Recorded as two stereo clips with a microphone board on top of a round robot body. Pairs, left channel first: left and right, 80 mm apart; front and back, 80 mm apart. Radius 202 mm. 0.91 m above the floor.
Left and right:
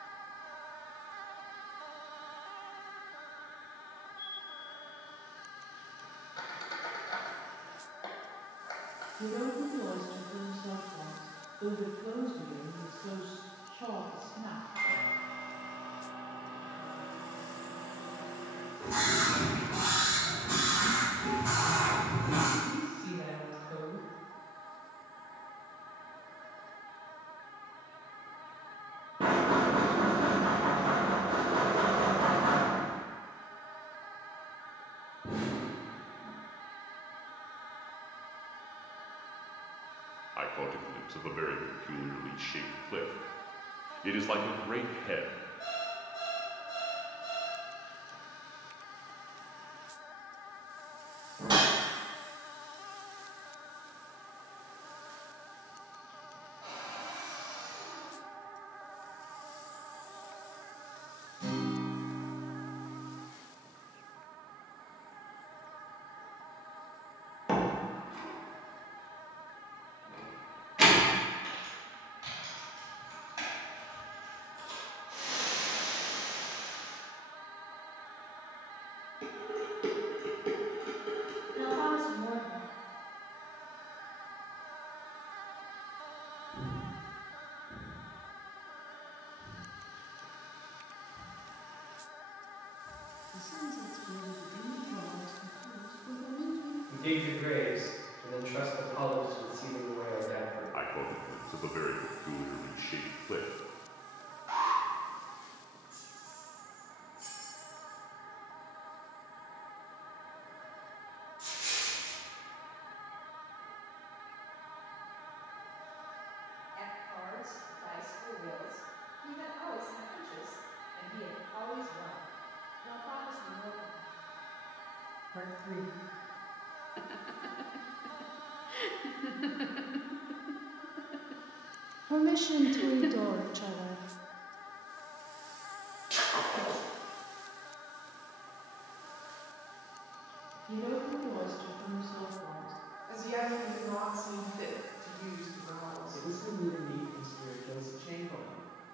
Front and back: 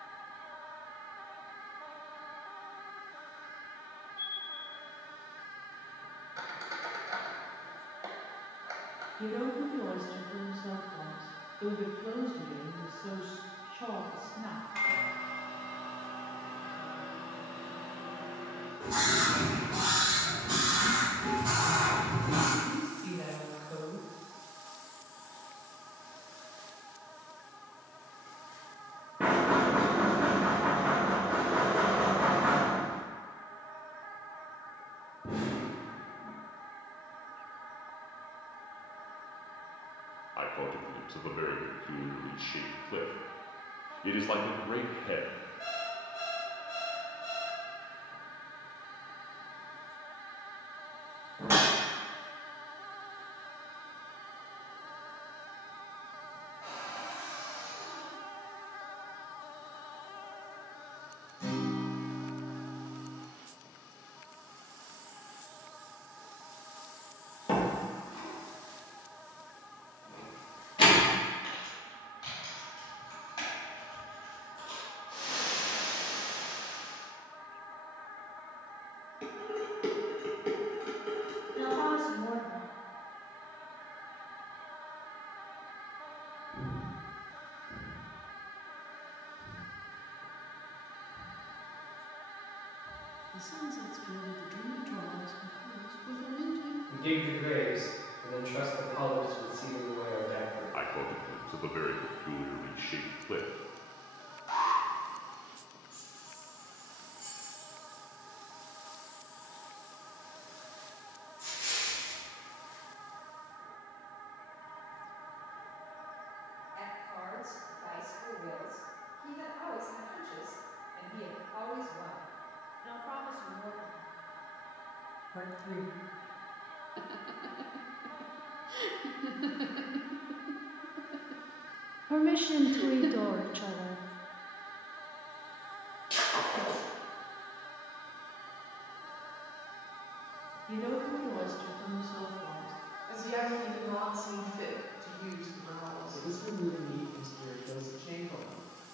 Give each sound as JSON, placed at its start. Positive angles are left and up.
{"t": 4.2, "sound": "a chime", "azimuth_deg": -105, "distance_m": 1.9}
{"t": 6.4, "sound": "a squeak", "azimuth_deg": 130, "distance_m": 0.6}
{"t": 9.2, "sound": "a woman speaking", "azimuth_deg": -105, "distance_m": 1.0}
{"t": 14.8, "sound": "a microwave", "azimuth_deg": -85, "distance_m": 1.2}
{"t": 18.8, "sound": "a scream", "azimuth_deg": -155, "distance_m": 1.4}
{"t": 22.6, "sound": "a woman speaking", "azimuth_deg": -80, "distance_m": 1.4}
{"t": 29.2, "sound": "knocking", "azimuth_deg": -105, "distance_m": 0.7}
{"t": 35.2, "sound": "an explosion", "azimuth_deg": 15, "distance_m": 0.6}
{"t": 40.4, "sound": "a man speaking", "azimuth_deg": 0, "distance_m": 0.6}
{"t": 45.6, "sound": "an alarm clock", "azimuth_deg": 40, "distance_m": 0.9}
{"t": 51.4, "sound": "a whoosh", "azimuth_deg": -120, "distance_m": 0.8}
{"t": 56.6, "sound": "a cupboard door", "azimuth_deg": -55, "distance_m": 1.3}
{"t": 61.4, "sound": "a guitar", "azimuth_deg": -55, "distance_m": 1.5}
{"t": 67.5, "sound": "a door slam", "azimuth_deg": -5, "distance_m": 1.1}
{"t": 71.4, "sound": "crumpling", "azimuth_deg": -35, "distance_m": 1.7}
{"t": 75.1, "sound": "frying", "azimuth_deg": -10, "distance_m": 1.6}
{"t": 79.2, "sound": "dishes clattering", "azimuth_deg": -105, "distance_m": 1.2}
{"t": 81.6, "sound": "a woman speaking", "azimuth_deg": -40, "distance_m": 1.2}
{"t": 86.5, "sound": "breathing", "azimuth_deg": -5, "distance_m": 0.8}
{"t": 93.3, "sound": "a woman speaking", "azimuth_deg": 85, "distance_m": 0.9}
{"t": 96.9, "sound": "a man speaking", "azimuth_deg": 20, "distance_m": 1.8}
{"t": 100.7, "sound": "a man speaking", "azimuth_deg": 50, "distance_m": 0.6}
{"t": 104.5, "sound": "an alarm", "azimuth_deg": -35, "distance_m": 0.9}
{"t": 105.9, "sound": "keys jangling", "azimuth_deg": -15, "distance_m": 1.7}
{"t": 111.4, "sound": "an explosion", "azimuth_deg": -60, "distance_m": 0.7}
{"t": 116.7, "sound": "a woman speaking", "azimuth_deg": -125, "distance_m": 1.5}
{"t": 122.8, "sound": "a woman speaking", "azimuth_deg": -110, "distance_m": 0.9}
{"t": 125.3, "sound": "a man speaking", "azimuth_deg": -40, "distance_m": 0.8}
{"t": 127.0, "sound": "laughter", "azimuth_deg": 165, "distance_m": 0.5}
{"t": 132.1, "sound": "a woman speaking", "azimuth_deg": -115, "distance_m": 0.5}
{"t": 136.1, "sound": "breaking glass", "azimuth_deg": -10, "distance_m": 1.8}
{"t": 140.7, "sound": "a woman speaking", "azimuth_deg": -80, "distance_m": 1.2}
{"t": 143.1, "sound": "a woman speaking", "azimuth_deg": -135, "distance_m": 1.3}
{"t": 146.1, "sound": "a woman speaking", "azimuth_deg": 20, "distance_m": 1.8}